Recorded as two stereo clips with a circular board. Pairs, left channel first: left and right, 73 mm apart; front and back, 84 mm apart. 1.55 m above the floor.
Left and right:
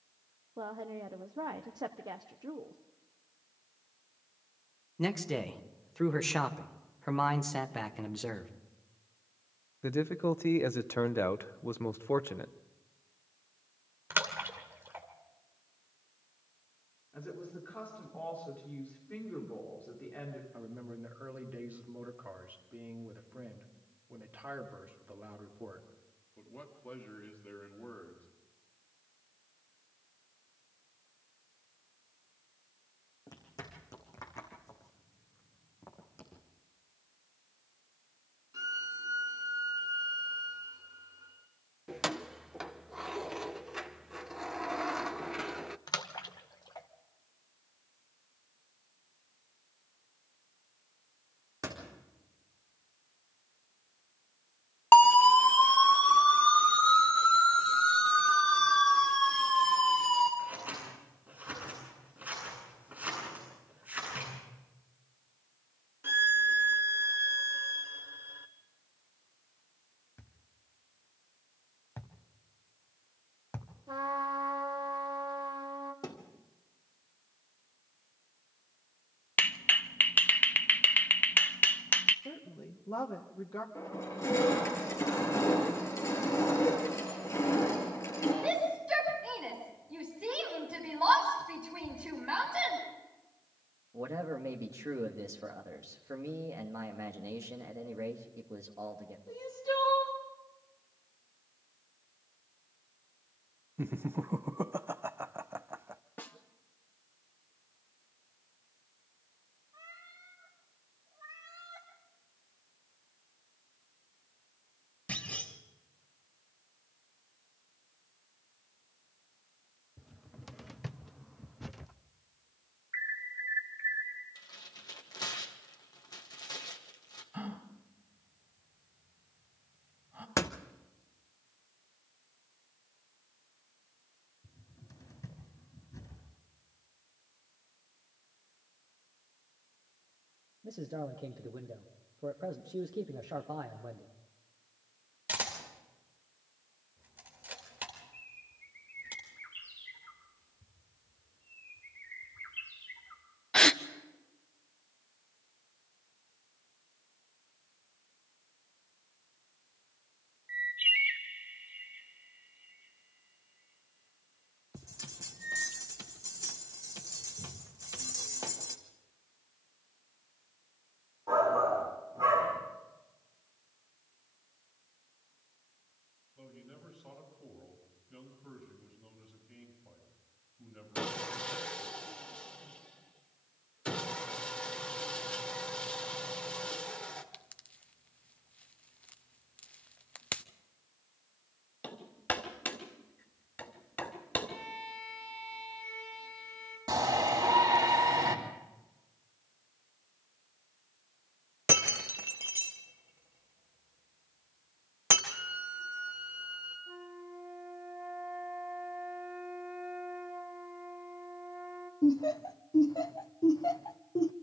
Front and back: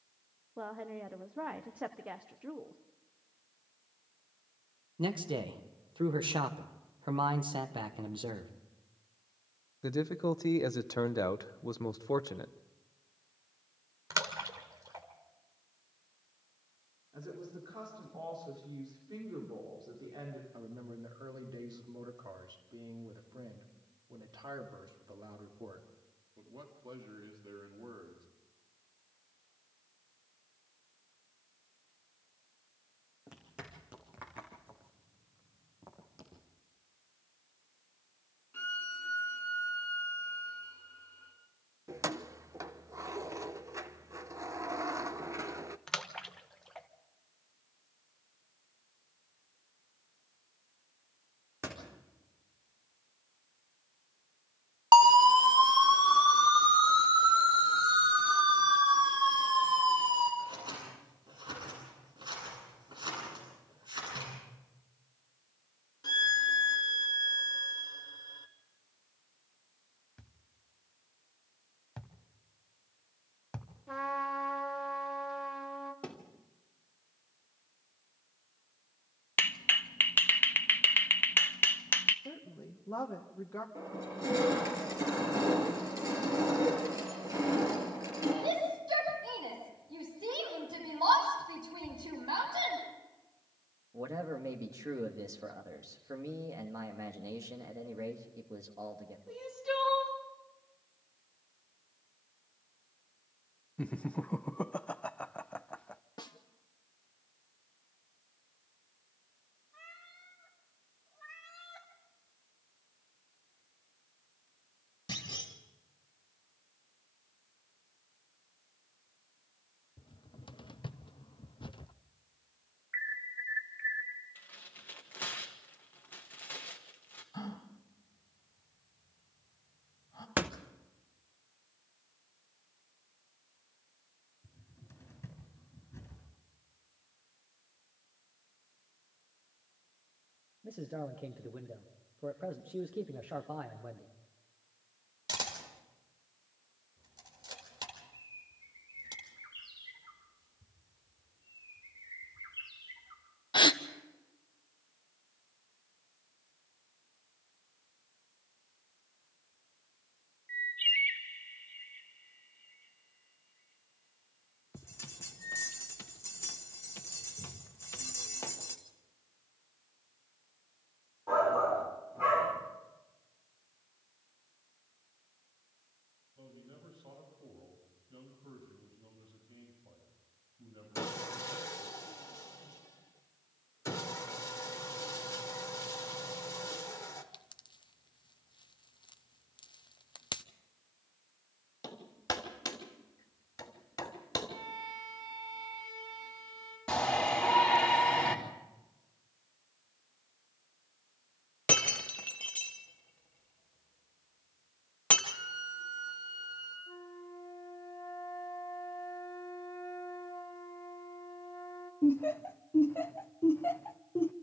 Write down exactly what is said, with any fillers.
Well, Henrietta was right, except the Gaster jewels. Next day, through her shopping, her mind sat back and observed. The difficulty, as it turned out, was most fortunate. As it was the custom also to use finger bowls at the end of. I remember in the early days of motor cars being with a friend when a tire burst with a loud report. But what pleasure is there in words? Certainly, love it, regard. Mister Penis, you seem to be lost between two mountains. Whatever may be true of this for others, for me and my imagination, at any rate, it was altogether. Please don't. Missus Darwin came to the window, for at present she was keeping a sharp eye on Wendy. Though he never sought a quarrel, young Pershing was known as a game fighter, who never...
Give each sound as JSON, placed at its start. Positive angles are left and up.
{"t": 0.6, "sound": "a woman speaking", "azimuth_deg": -105, "distance_m": 0.9}
{"t": 5.0, "sound": "a man speaking", "azimuth_deg": 175, "distance_m": 1.4}
{"t": 9.8, "sound": "a man speaking", "azimuth_deg": 35, "distance_m": 0.7}
{"t": 14.1, "sound": "a splash", "azimuth_deg": -140, "distance_m": 2.5}
{"t": 17.1, "sound": "a woman speaking", "azimuth_deg": 155, "distance_m": 4.5}
{"t": 20.5, "sound": "a man speaking", "azimuth_deg": -155, "distance_m": 3.0}
{"t": 26.4, "sound": "a man speaking", "azimuth_deg": 155, "distance_m": 3.5}
{"t": 33.3, "sound": "footsteps", "azimuth_deg": 100, "distance_m": 4.5}
{"t": 38.5, "sound": "a violin", "azimuth_deg": -65, "distance_m": 4.0}
{"t": 41.9, "sound": "keys jangling", "azimuth_deg": -170, "distance_m": 0.6}
{"t": 45.9, "sound": "a splash", "azimuth_deg": 85, "distance_m": 1.1}
{"t": 51.6, "sound": "a door slam", "azimuth_deg": -125, "distance_m": 4.0}
{"t": 54.9, "sound": "a siren", "azimuth_deg": 150, "distance_m": 3.5}
{"t": 60.4, "sound": "scissors", "azimuth_deg": -155, "distance_m": 9.5}
{"t": 66.0, "sound": "a violin", "azimuth_deg": -35, "distance_m": 1.1}
{"t": 70.2, "sound": "a thud", "azimuth_deg": 75, "distance_m": 1.6}
{"t": 73.9, "sound": "a trumpet", "azimuth_deg": -95, "distance_m": 1.6}
{"t": 76.0, "sound": "a thud", "azimuth_deg": 75, "distance_m": 2.5}
{"t": 79.4, "sound": "a clap", "azimuth_deg": 45, "distance_m": 0.8}
{"t": 82.2, "sound": "a woman speaking", "azimuth_deg": 60, "distance_m": 1.4}
{"t": 83.8, "sound": "crushing", "azimuth_deg": 130, "distance_m": 7.5}
{"t": 88.4, "sound": "a shout", "azimuth_deg": -165, "distance_m": 5.5}
{"t": 93.9, "sound": "a man speaking", "azimuth_deg": -135, "distance_m": 2.0}
{"t": 99.3, "sound": "crying", "azimuth_deg": 100, "distance_m": 3.5}
{"t": 103.8, "sound": "laughter", "azimuth_deg": -65, "distance_m": 0.5}
{"t": 106.2, "sound": "a snare drum", "azimuth_deg": 30, "distance_m": 1.1}
{"t": 109.7, "sound": "a cat meowing", "azimuth_deg": -90, "distance_m": 4.0}
{"t": 115.1, "sound": "a clunk", "azimuth_deg": 25, "distance_m": 2.0}
{"t": 120.0, "sound": "a cupboard door", "azimuth_deg": 0, "distance_m": 0.5}
{"t": 122.9, "sound": "an alarm", "azimuth_deg": -115, "distance_m": 2.5}
{"t": 124.3, "sound": "tearing paper", "azimuth_deg": 65, "distance_m": 1.6}
{"t": 127.3, "sound": "a gasp", "azimuth_deg": -30, "distance_m": 2.5}
{"t": 130.4, "sound": "a door slam", "azimuth_deg": 120, "distance_m": 0.8}
{"t": 134.4, "sound": "a cupboard door", "azimuth_deg": 55, "distance_m": 4.0}
{"t": 140.6, "sound": "a man speaking", "azimuth_deg": -110, "distance_m": 1.2}
{"t": 145.3, "sound": "a camera shutter", "azimuth_deg": -155, "distance_m": 4.0}
{"t": 148.1, "sound": "a bird", "azimuth_deg": 150, "distance_m": 3.5}
{"t": 153.5, "sound": "a gasp", "azimuth_deg": 10, "distance_m": 0.6}
{"t": 160.5, "sound": "a bird", "azimuth_deg": -50, "distance_m": 1.5}
{"t": 164.7, "sound": "a bell", "azimuth_deg": -55, "distance_m": 1.7}
{"t": 171.3, "sound": "a shout", "azimuth_deg": -115, "distance_m": 5.5}
{"t": 176.4, "sound": "a man speaking", "azimuth_deg": -175, "distance_m": 7.5}
{"t": 180.9, "sound": "sawing", "azimuth_deg": 25, "distance_m": 1.5}
{"t": 187.3, "sound": "a pop", "azimuth_deg": 20, "distance_m": 0.6}
{"t": 191.8, "sound": "hammering", "azimuth_deg": 30, "distance_m": 2.5}
{"t": 194.5, "sound": "a violin", "azimuth_deg": 160, "distance_m": 7.0}
{"t": 196.9, "sound": "a shout", "azimuth_deg": -75, "distance_m": 3.5}
{"t": 201.7, "sound": "breaking glass", "azimuth_deg": -65, "distance_m": 2.0}
{"t": 205.3, "sound": "a violin", "azimuth_deg": -150, "distance_m": 3.5}
{"t": 206.9, "sound": "a flute", "azimuth_deg": -30, "distance_m": 1.8}
{"t": 212.0, "sound": "laughter", "azimuth_deg": 65, "distance_m": 0.7}